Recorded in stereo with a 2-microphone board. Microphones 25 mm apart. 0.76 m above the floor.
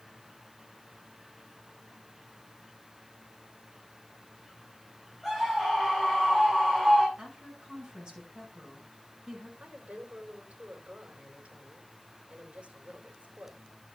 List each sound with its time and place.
5.2 s a scream: centre (ahead or behind), 7 m
7.2 s a woman speaking: 30° right (ahead or behind), 6 m
9.6 s a woman speaking: 65° right (ahead or behind), 3.5 m